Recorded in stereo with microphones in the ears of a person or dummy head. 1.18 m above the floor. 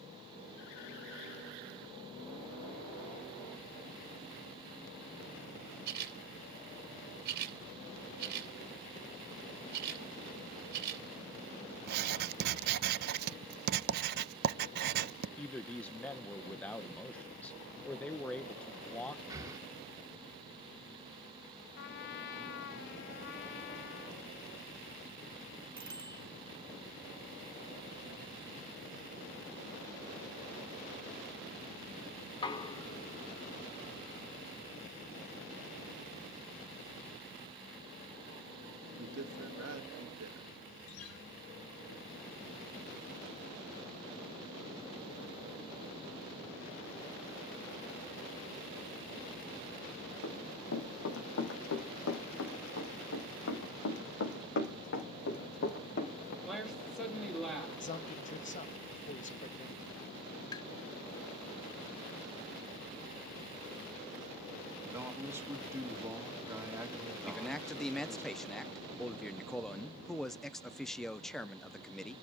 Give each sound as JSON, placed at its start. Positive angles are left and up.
{"t": 5.9, "sound": "a camera shutter", "side_deg": -60, "distance_m": 3.0}
{"t": 11.8, "sound": "writing", "side_deg": -55, "distance_m": 0.6}
{"t": 15.4, "sound": "a man speaking", "side_deg": 5, "distance_m": 0.5}
{"t": 19.3, "sound": "breathing", "side_deg": -20, "distance_m": 0.7}
{"t": 21.8, "sound": "a trumpet", "side_deg": 60, "distance_m": 1.6}
{"t": 25.8, "sound": "a bicycle bell", "side_deg": -20, "distance_m": 3.0}
{"t": 32.3, "sound": "knocking", "side_deg": 25, "distance_m": 1.3}
{"t": 39.0, "sound": "a man speaking", "side_deg": -80, "distance_m": 1.5}
{"t": 40.9, "sound": "a guitar", "side_deg": 85, "distance_m": 9.0}
{"t": 50.2, "sound": "running footsteps", "side_deg": 70, "distance_m": 4.5}
{"t": 56.4, "sound": "a man speaking", "side_deg": 0, "distance_m": 7.0}
{"t": 57.8, "sound": "a man speaking", "side_deg": 35, "distance_m": 1.4}
{"t": 60.5, "sound": "tapping", "side_deg": 20, "distance_m": 1.4}
{"t": 64.8, "sound": "a man speaking", "side_deg": -10, "distance_m": 2.5}
{"t": 67.2, "sound": "a man speaking", "side_deg": 0, "distance_m": 0.6}